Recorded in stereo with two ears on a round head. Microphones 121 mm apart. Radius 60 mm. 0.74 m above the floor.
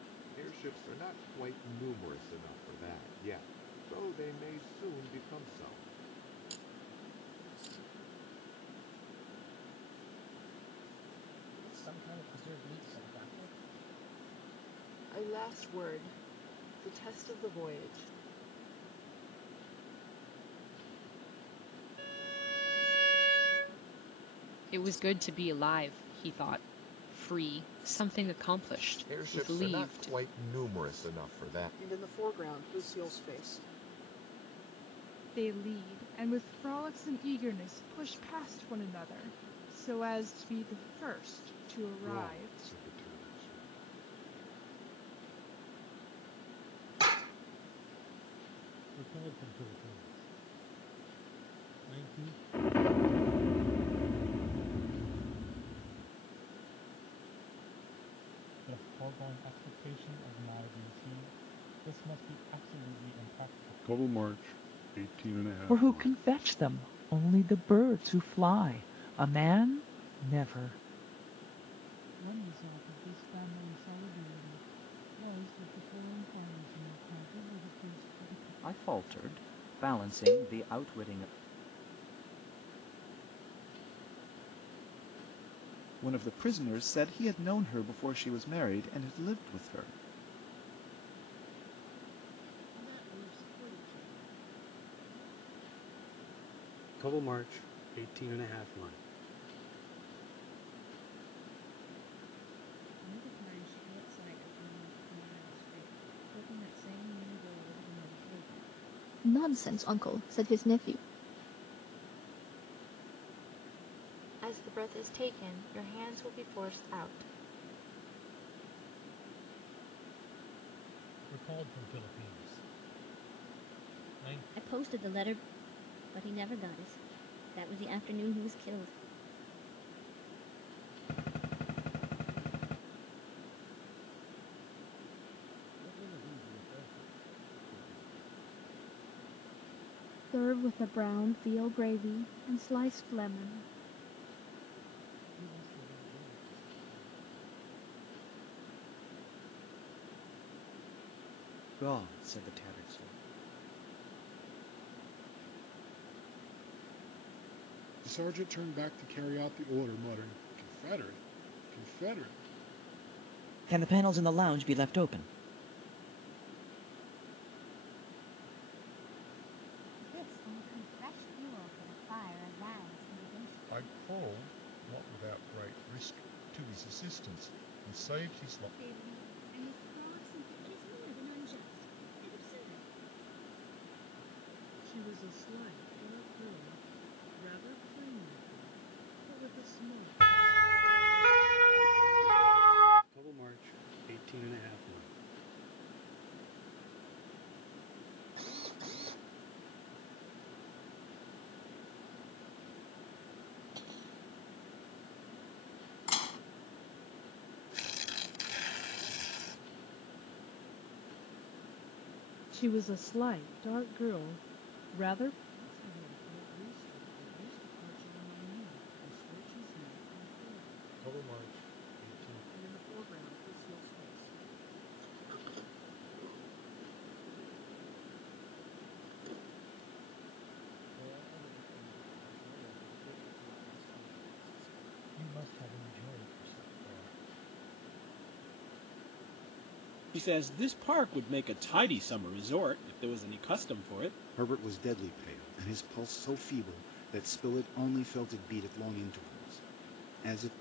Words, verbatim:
Airships are not quite numerous enough for that yet, though they may soon become so. Some kind of preserved meat psychopathy. A last word. The test of the voyage. It was good to be alive, he thought. Free, something accomplished, Airships relieved. Are not quite numerous enough for that. And in the foreground, Lucille's face. They lead, and with frolicsome eagerness push past one another, so as to be the first to arrive. Repelled from Philippines. Nineteen. The foregoing expectation of my routine, this must be absolutely impractical. Total march, eighteen and a half. For who can fetch them? Only the birds who fly. A man? Never. One result of this family solidarity was that the foreign powers in the country were the first to become... I faltered, balancing the outwitting of... One of the prisoners said he had known her before she was married and had lived with her. Total march, eighteen and a half miles. Another time she caught sight of him on Canal Street, hoping that same young girl with whom I was living. Nonsense, uncle, said his nephew. As the breath is taken, your hands will be forced out. Recalled from Philippines. Nine. I posted the letter, but he never got it. That was the afternoon he was killed. Serve with a brown veal gravy and sliced lemon. God, said the tattered soul. The sergeant turned back to carry out the order, muttering, Confederate? Confederate? Can the panels in the lounge be left open? This will include fresh fuel for the fire aroused in the basement. I called, not without great risk, to his assistance, and saved his life. They leave, and with frolicsome it is more than unjust and absurd. She was a slight, dark girl, rather plain looking, but with a small... Total march, eighteen and a half miles. She was a slight, dark girl, rather... Total march, eighteen. And in the foreground, Lucille's face. You must have enjoyed yourself there. He says this park would make a tidy summer resort if there was any custom for it. Herbert was deadly pale, and his pulse so feeble that Spilett only felt it beat at long intervals, as if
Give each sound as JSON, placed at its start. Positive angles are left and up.
{"t": 0.4, "sound": "a man speaking", "side_deg": 60}
{"t": 6.5, "sound": "a camera shutter", "side_deg": -45}
{"t": 11.6, "sound": "a man speaking", "side_deg": -35}
{"t": 15.1, "sound": "a woman speaking", "side_deg": 15}
{"t": 22.0, "sound": "a violin", "side_deg": -70}
{"t": 24.7, "sound": "a woman speaking", "side_deg": 50}
{"t": 29.1, "sound": "a man speaking", "side_deg": -30}
{"t": 31.8, "sound": "a woman speaking", "side_deg": 25}
{"t": 35.4, "sound": "a woman speaking", "side_deg": 0}
{"t": 42.0, "sound": "a man speaking", "side_deg": 5}
{"t": 47.0, "sound": "a clap", "side_deg": -35}
{"t": 49.0, "sound": "a man speaking", "side_deg": -5}
{"t": 52.5, "sound": "an explosion", "side_deg": 20}
{"t": 58.7, "sound": "a man speaking", "side_deg": -45}
{"t": 63.9, "sound": "a man speaking", "side_deg": -5}
{"t": 65.7, "sound": "a woman speaking", "side_deg": -15}
{"t": 72.2, "sound": "a woman speaking", "side_deg": -60}
{"t": 78.6, "sound": "a man speaking", "side_deg": 10}
{"t": 80.3, "sound": "a cowbell", "side_deg": -65}
{"t": 86.0, "sound": "a man speaking", "side_deg": 45}
{"t": 92.7, "sound": "a woman speaking", "side_deg": -35}
{"t": 97.0, "sound": "a man speaking", "side_deg": 25}
{"t": 103.0, "sound": "a woman speaking", "side_deg": -55}
{"t": 109.2, "sound": "a woman speaking", "side_deg": 30}
{"t": 114.4, "sound": "a woman speaking", "side_deg": -15}
{"t": 121.3, "sound": "a man speaking", "side_deg": 50}
{"t": 124.6, "sound": "a woman speaking", "side_deg": -45}
{"t": 131.1, "sound": "a gunshot", "side_deg": 55}
{"t": 135.8, "sound": "a man speaking", "side_deg": -30}
{"t": 140.3, "sound": "a woman speaking", "side_deg": 30}
{"t": 145.4, "sound": "a man speaking", "side_deg": -50}
{"t": 151.8, "sound": "a man speaking", "side_deg": 45}
{"t": 158.1, "sound": "a man speaking", "side_deg": -65}
{"t": 163.7, "sound": "a man speaking", "side_deg": -40}
{"t": 170.0, "sound": "a woman speaking", "side_deg": -20}
{"t": 173.7, "sound": "a man speaking", "side_deg": -80}
{"t": 178.8, "sound": "a woman speaking", "side_deg": -65}
{"t": 180.6, "sound": "a woman speaking", "side_deg": -45}
{"t": 184.8, "sound": "a woman speaking", "side_deg": -55}
{"t": 190.2, "sound": "a siren", "side_deg": -80}
{"t": 193.1, "sound": "a man speaking", "side_deg": -65}
{"t": 198.4, "sound": "a drill", "side_deg": -40}
{"t": 203.8, "sound": "cutlery clinking", "side_deg": -30}
{"t": 206.1, "sound": "dishes clattering", "side_deg": 45}
{"t": 207.7, "sound": "tearing paper", "side_deg": 70}
{"t": 212.5, "sound": "a woman speaking", "side_deg": 40}
{"t": 215.5, "sound": "a woman speaking", "side_deg": -40}
{"t": 221.0, "sound": "a man speaking", "side_deg": -40}
{"t": 222.5, "sound": "a woman speaking", "side_deg": -15}
{"t": 224.9, "sound": "a sliding door", "side_deg": -40}
{"t": 231.0, "sound": "a man speaking", "side_deg": -40}
{"t": 235.2, "sound": "a man speaking", "side_deg": -15}
{"t": 240.1, "sound": "a man speaking", "side_deg": -40}
{"t": 244.4, "sound": "a man speaking", "side_deg": 65}